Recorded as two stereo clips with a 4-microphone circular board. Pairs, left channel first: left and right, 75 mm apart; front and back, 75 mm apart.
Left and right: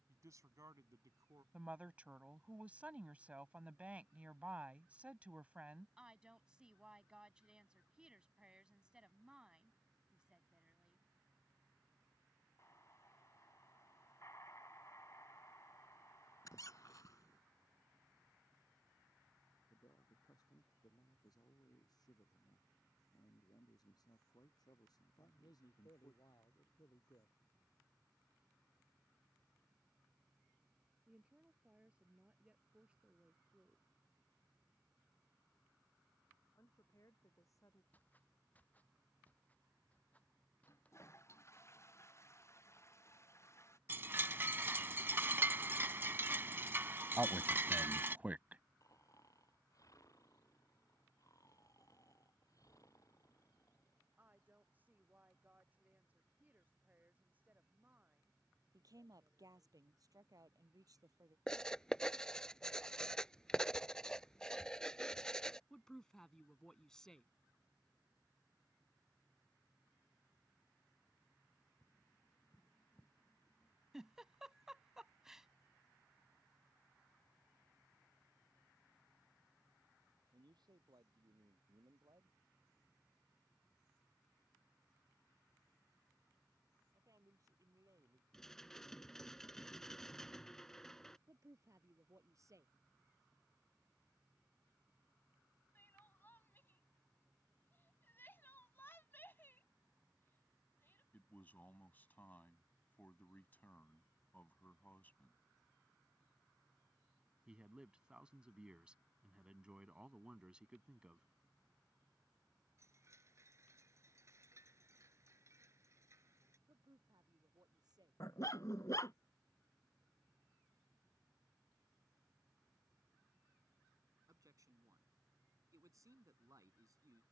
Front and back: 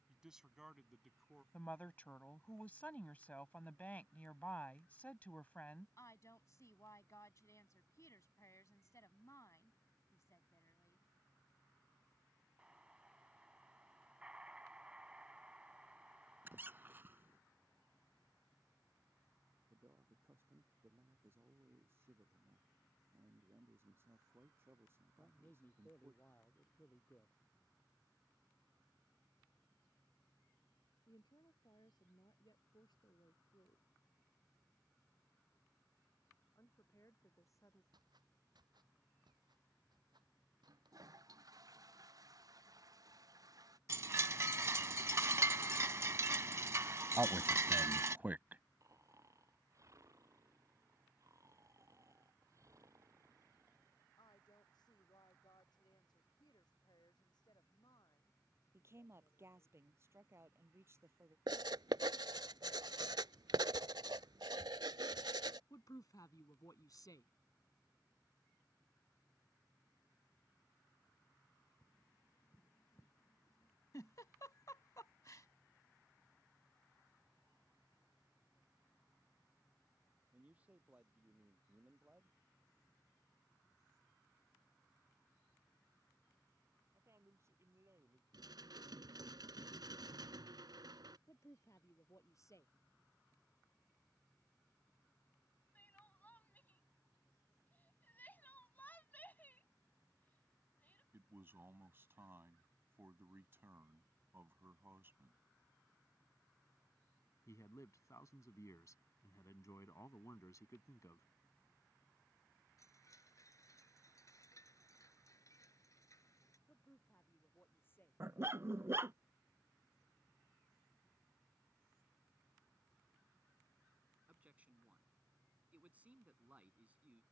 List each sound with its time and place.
0.1 s a man speaking: 105° right; by 1.4 s 90° right
1.5 s a woman speaking: 45° right
6.0 s a woman speaking: 20° right
12.6 s an explosion: 110° left
16.4 s a squeak: 120° left
19.7 s a man speaking: 120° left
25.2 s a man speaking: 60° left
31.1 s a woman speaking: 15° right
36.5 s a woman speaking: 45° left
37.9 s footsteps: 155° left; by 41.6 s 160° left
40.6 s a toilet flushing: 140° left
43.9 s a chime: 140° right
47.2 s a man speaking: 140° right
48.8 s snoring: 135° left
54.2 s a woman speaking: 20° right
58.7 s a woman speaking: 125° right
61.5 s writing: 170° left
65.7 s a woman speaking: 10° left
71.8 s tapping: 35° left
73.9 s a giggle: 10° right
80.3 s a man speaking: 110° right
86.9 s a man speaking: 130° right
88.3 s dishes clattering: 175° left
91.3 s a woman speaking: 45° right
95.8 s crying: 50° left
101.1 s a man speaking: 140° left
107.5 s a man speaking: 20° right
112.8 s a chime: 40° right
116.7 s a woman speaking: 60° right
118.2 s a dog barking: 130° left
124.3 s a man speaking: 115° right